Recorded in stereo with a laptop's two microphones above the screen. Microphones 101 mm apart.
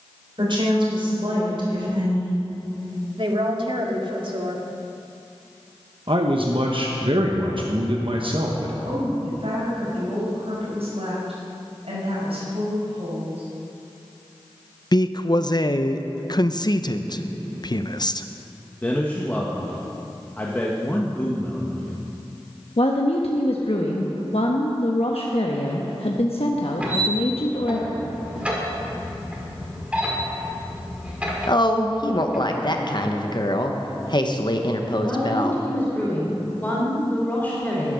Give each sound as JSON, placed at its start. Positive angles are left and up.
{"t": 0.4, "sound": "a woman speaking", "side_deg": -55, "distance_m": 4.0}
{"t": 3.2, "sound": "a woman speaking", "side_deg": -60, "distance_m": 1.9}
{"t": 6.1, "sound": "a man speaking", "side_deg": -60, "distance_m": 1.0}
{"t": 8.8, "sound": "a woman speaking", "side_deg": -80, "distance_m": 5.5}
{"t": 14.9, "sound": "a man speaking", "side_deg": 45, "distance_m": 0.5}
{"t": 18.8, "sound": "a man speaking", "side_deg": 15, "distance_m": 1.3}
{"t": 22.8, "sound": "a woman speaking", "side_deg": 70, "distance_m": 1.0}
{"t": 26.8, "sound": "a squeak", "side_deg": -10, "distance_m": 1.6}
{"t": 31.5, "sound": "a woman speaking", "side_deg": 45, "distance_m": 1.0}
{"t": 35.0, "sound": "a woman speaking", "side_deg": 20, "distance_m": 3.0}